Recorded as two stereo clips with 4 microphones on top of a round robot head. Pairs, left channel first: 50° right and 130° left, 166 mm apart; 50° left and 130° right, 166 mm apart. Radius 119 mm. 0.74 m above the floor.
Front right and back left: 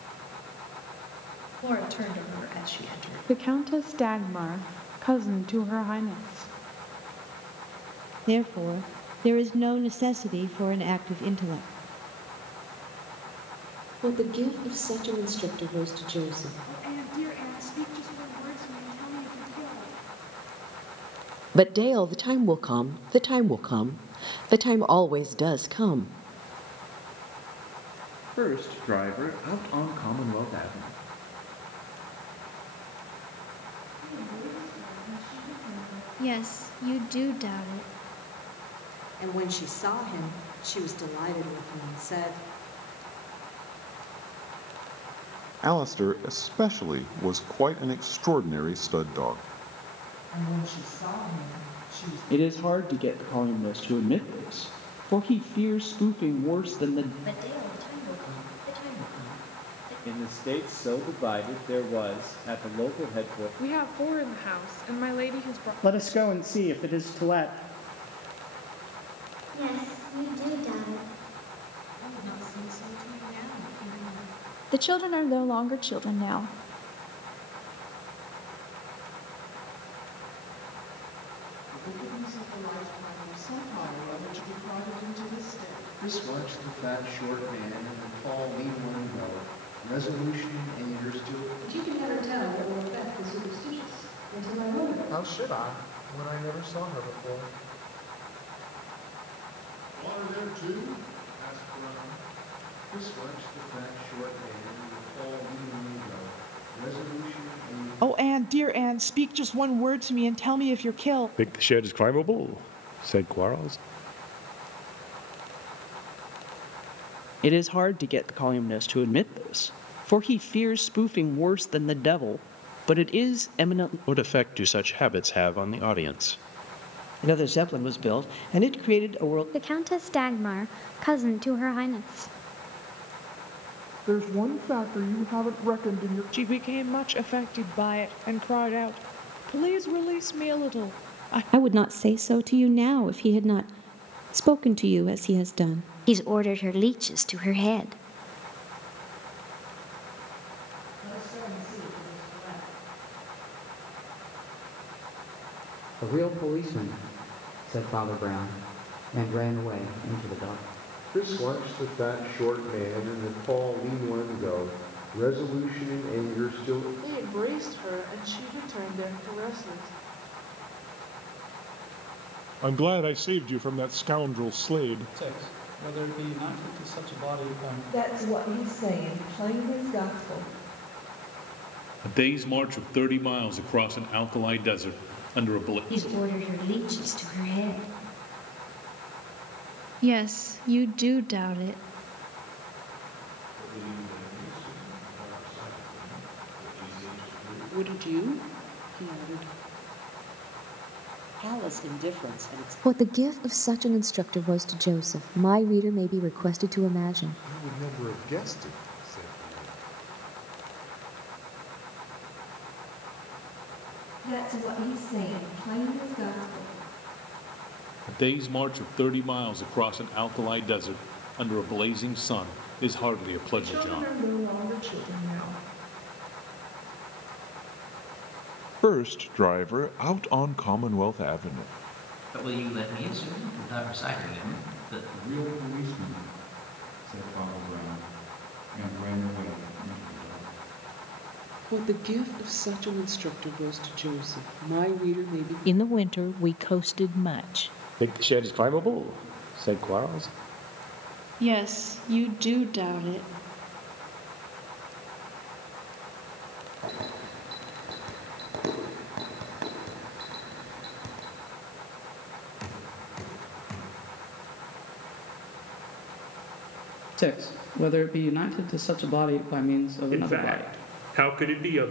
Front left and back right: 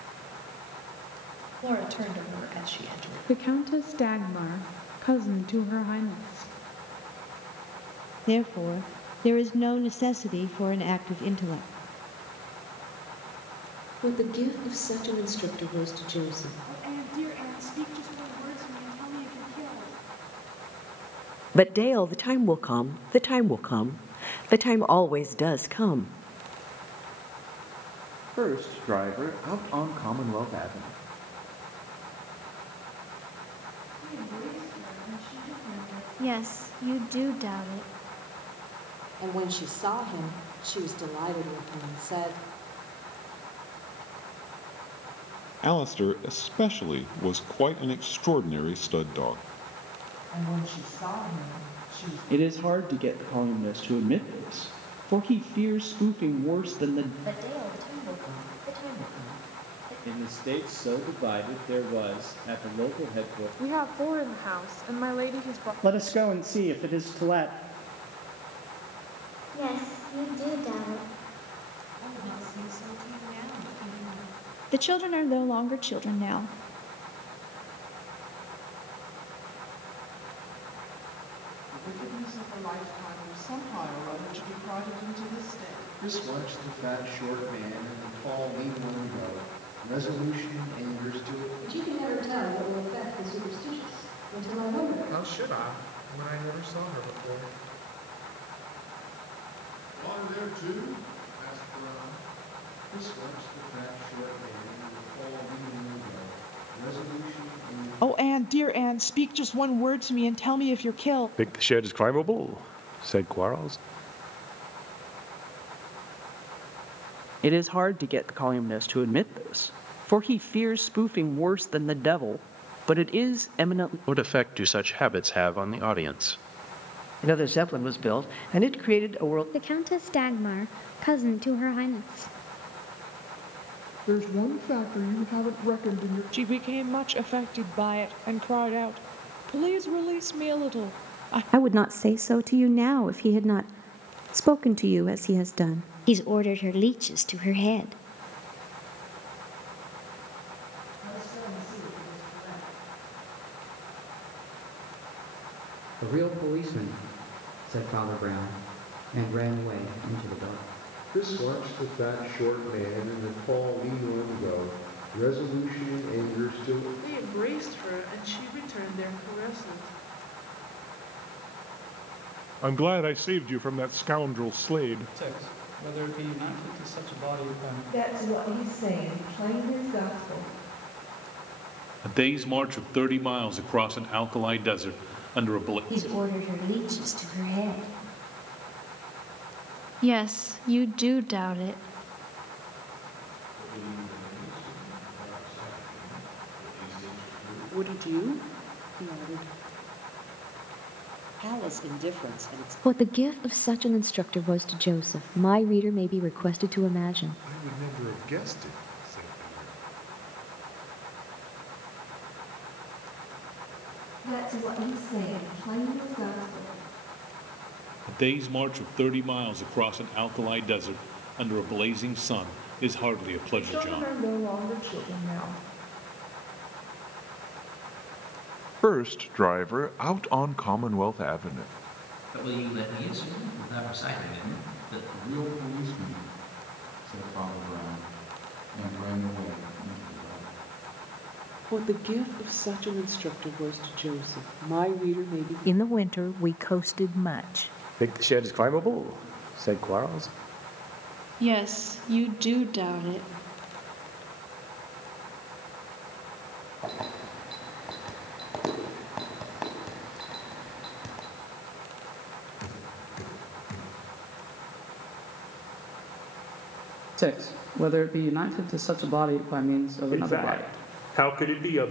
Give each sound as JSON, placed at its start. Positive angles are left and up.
{"t": 1.6, "sound": "a woman speaking", "azimuth_deg": -80, "distance_m": 5.5}
{"t": 3.3, "sound": "a woman speaking", "azimuth_deg": 45, "distance_m": 1.1}
{"t": 8.3, "sound": "a woman speaking", "azimuth_deg": 90, "distance_m": 0.9}
{"t": 14.0, "sound": "a woman speaking", "azimuth_deg": 75, "distance_m": 2.5}
{"t": 16.7, "sound": "a woman speaking", "azimuth_deg": -80, "distance_m": 7.5}
{"t": 21.6, "sound": "a woman speaking", "azimuth_deg": 115, "distance_m": 0.6}
{"t": 28.4, "sound": "a man speaking", "azimuth_deg": -60, "distance_m": 1.7}
{"t": 34.0, "sound": "a woman speaking", "azimuth_deg": 140, "distance_m": 7.5}
{"t": 36.2, "sound": "a woman speaking", "azimuth_deg": -55, "distance_m": 1.7}
{"t": 39.2, "sound": "a woman speaking", "azimuth_deg": -65, "distance_m": 2.5}
{"t": 45.6, "sound": "a man speaking", "azimuth_deg": 70, "distance_m": 1.0}
{"t": 50.3, "sound": "a woman speaking", "azimuth_deg": -20, "distance_m": 6.0}
{"t": 52.3, "sound": "a woman speaking", "azimuth_deg": -100, "distance_m": 1.5}
{"t": 57.2, "sound": "a woman speaking", "azimuth_deg": -55, "distance_m": 5.0}
{"t": 60.0, "sound": "a man speaking", "azimuth_deg": -125, "distance_m": 1.7}
{"t": 63.6, "sound": "a woman speaking", "azimuth_deg": -60, "distance_m": 1.7}
{"t": 65.8, "sound": "a man speaking", "azimuth_deg": -90, "distance_m": 1.3}
{"t": 69.5, "sound": "a woman speaking", "azimuth_deg": 125, "distance_m": 4.0}
{"t": 72.0, "sound": "a woman speaking", "azimuth_deg": -80, "distance_m": 8.0}
{"t": 74.7, "sound": "a woman speaking", "azimuth_deg": 10, "distance_m": 1.1}
{"t": 81.7, "sound": "a woman speaking", "azimuth_deg": -35, "distance_m": 7.0}
{"t": 86.0, "sound": "a man speaking", "azimuth_deg": -85, "distance_m": 6.5}
{"t": 91.6, "sound": "a woman speaking", "azimuth_deg": 170, "distance_m": 8.5}
{"t": 95.1, "sound": "a man speaking", "azimuth_deg": -115, "distance_m": 4.5}
{"t": 100.0, "sound": "a man speaking", "azimuth_deg": 85, "distance_m": 8.0}
{"t": 102.9, "sound": "a man speaking", "azimuth_deg": 30, "distance_m": 8.5}
{"t": 108.0, "sound": "a woman speaking", "azimuth_deg": 90, "distance_m": 0.7}
{"t": 111.4, "sound": "a man speaking", "azimuth_deg": -35, "distance_m": 0.6}
{"t": 117.4, "sound": "a woman speaking", "azimuth_deg": -55, "distance_m": 0.5}
{"t": 124.1, "sound": "a man speaking", "azimuth_deg": -50, "distance_m": 0.6}
{"t": 127.2, "sound": "a man speaking", "azimuth_deg": -25, "distance_m": 1.0}
{"t": 129.5, "sound": "a woman speaking", "azimuth_deg": 40, "distance_m": 0.6}
{"t": 134.1, "sound": "a woman speaking", "azimuth_deg": 55, "distance_m": 1.7}
{"t": 136.3, "sound": "a woman speaking", "azimuth_deg": -85, "distance_m": 1.0}
{"t": 141.5, "sound": "a woman speaking", "azimuth_deg": 160, "distance_m": 0.5}
{"t": 146.1, "sound": "a woman speaking", "azimuth_deg": 35, "distance_m": 0.7}
{"t": 151.0, "sound": "a man speaking", "azimuth_deg": 30, "distance_m": 8.5}
{"t": 156.0, "sound": "a man speaking", "azimuth_deg": -120, "distance_m": 2.5}
{"t": 161.1, "sound": "a man speaking", "azimuth_deg": 25, "distance_m": 3.5}
{"t": 167.0, "sound": "a woman speaking", "azimuth_deg": 65, "distance_m": 3.0}
{"t": 172.6, "sound": "a man speaking", "azimuth_deg": 160, "distance_m": 0.5}
{"t": 175.2, "sound": "a man speaking", "azimuth_deg": -175, "distance_m": 4.5}
{"t": 177.9, "sound": "a woman speaking", "azimuth_deg": 10, "distance_m": 4.0}
{"t": 182.0, "sound": "a man speaking", "azimuth_deg": -45, "distance_m": 1.7}
{"t": 185.9, "sound": "a woman speaking", "azimuth_deg": -55, "distance_m": 5.5}
{"t": 190.0, "sound": "a woman speaking", "azimuth_deg": 150, "distance_m": 0.9}
{"t": 193.6, "sound": "a man speaking", "azimuth_deg": 80, "distance_m": 8.0}
{"t": 197.7, "sound": "a woman speaking", "azimuth_deg": 160, "distance_m": 2.5}
{"t": 201.4, "sound": "a man speaking", "azimuth_deg": 180, "distance_m": 2.0}
{"t": 202.8, "sound": "a woman speaking", "azimuth_deg": 115, "distance_m": 0.7}
{"t": 207.5, "sound": "a man speaking", "azimuth_deg": -120, "distance_m": 2.5}
{"t": 214.2, "sound": "a woman speaking", "azimuth_deg": -5, "distance_m": 8.5}
{"t": 218.1, "sound": "a man speaking", "azimuth_deg": -100, "distance_m": 1.5}
{"t": 223.5, "sound": "a woman speaking", "azimuth_deg": 130, "distance_m": 3.0}
{"t": 228.8, "sound": "a man speaking", "azimuth_deg": -30, "distance_m": 0.6}
{"t": 232.3, "sound": "a man speaking", "azimuth_deg": 35, "distance_m": 7.0}
{"t": 235.1, "sound": "a man speaking", "azimuth_deg": 170, "distance_m": 7.5}
{"t": 241.7, "sound": "a woman speaking", "azimuth_deg": 155, "distance_m": 1.8}
{"t": 245.7, "sound": "a woman speaking", "azimuth_deg": -20, "distance_m": 0.5}
{"t": 248.0, "sound": "a man speaking", "azimuth_deg": 170, "distance_m": 1.4}
{"t": 251.4, "sound": "a woman speaking", "azimuth_deg": 180, "distance_m": 1.7}
{"t": 256.8, "sound": "keys jangling", "azimuth_deg": 145, "distance_m": 4.0}
{"t": 262.6, "sound": "knocking", "azimuth_deg": 35, "distance_m": 6.5}
{"t": 267.2, "sound": "a man speaking", "azimuth_deg": -60, "distance_m": 1.4}
{"t": 270.1, "sound": "a man speaking", "azimuth_deg": 120, "distance_m": 2.5}